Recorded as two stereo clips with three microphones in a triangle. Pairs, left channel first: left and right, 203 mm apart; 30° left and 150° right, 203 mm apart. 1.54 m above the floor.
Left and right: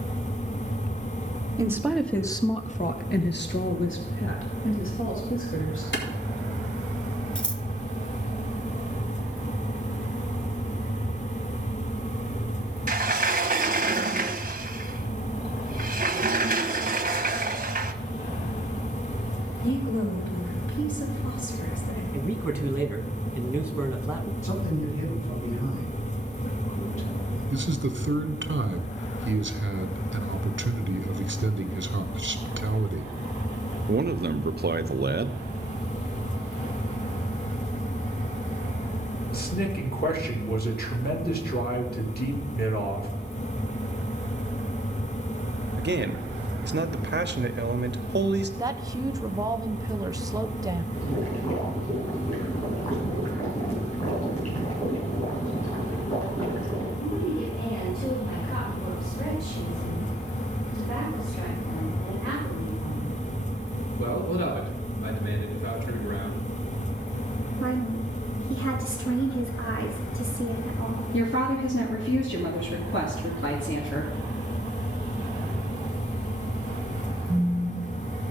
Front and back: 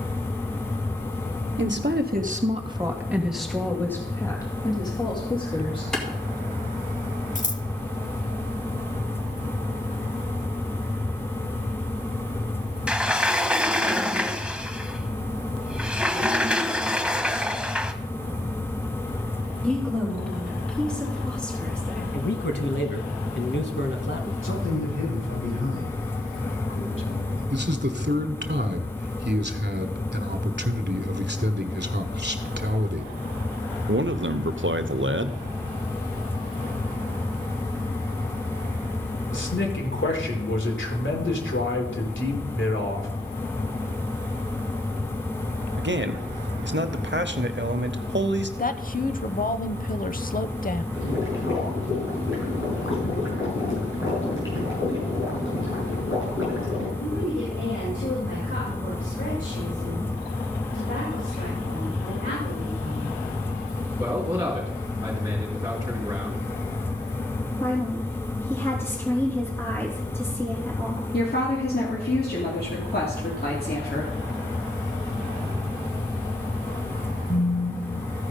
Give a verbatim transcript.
In spite of his smock frock and his straw-wisp hat and his false whiskers, he glowed like a piece of phosphorus there. A week or two later, in New Smyrna Flatwoods. Something you hidden from behind. This is the third time he has had an opportunity of extending his hospitality. One of them, replied the lad. The snick in question was a tremendous drive to deep mid-off. Again, it's not the passionate element, wholly. That huge revolving pillar sloped down. And two of my cottonwood spread shoes and tobacco stripe and apple. Well, what of it? I demanded without turning around. Finally, he had to strain his eyes to see it at all. Your father has not refused your mother's request, replied Sanford.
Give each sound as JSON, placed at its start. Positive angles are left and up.
{"t": 1.6, "sound": "a woman speaking", "azimuth_deg": -165, "distance_m": 1.1}
{"t": 5.9, "sound": "a clap", "azimuth_deg": 115, "distance_m": 2.5}
{"t": 7.3, "sound": "scissors", "azimuth_deg": 10, "distance_m": 0.8}
{"t": 12.9, "sound": "a sliding door", "azimuth_deg": -65, "distance_m": 0.7}
{"t": 19.6, "sound": "a woman speaking", "azimuth_deg": 115, "distance_m": 3.0}
{"t": 22.1, "sound": "a man speaking", "azimuth_deg": 15, "distance_m": 1.5}
{"t": 24.4, "sound": "a man speaking", "azimuth_deg": 35, "distance_m": 6.0}
{"t": 27.5, "sound": "a man speaking", "azimuth_deg": -115, "distance_m": 1.1}
{"t": 33.9, "sound": "a man speaking", "azimuth_deg": -130, "distance_m": 0.7}
{"t": 39.3, "sound": "a man speaking", "azimuth_deg": 50, "distance_m": 2.5}
{"t": 45.8, "sound": "a man speaking", "azimuth_deg": -125, "distance_m": 0.9}
{"t": 48.6, "sound": "a woman speaking", "azimuth_deg": -20, "distance_m": 0.7}
{"t": 50.9, "sound": "boiling", "azimuth_deg": 35, "distance_m": 6.0}
{"t": 57.0, "sound": "a woman speaking", "azimuth_deg": 55, "distance_m": 6.5}
{"t": 64.0, "sound": "a man speaking", "azimuth_deg": 140, "distance_m": 3.0}
{"t": 67.6, "sound": "a woman speaking", "azimuth_deg": 110, "distance_m": 3.0}
{"t": 71.1, "sound": "a woman speaking", "azimuth_deg": 70, "distance_m": 2.5}
{"t": 77.3, "sound": "a phone buzzing", "azimuth_deg": 45, "distance_m": 6.0}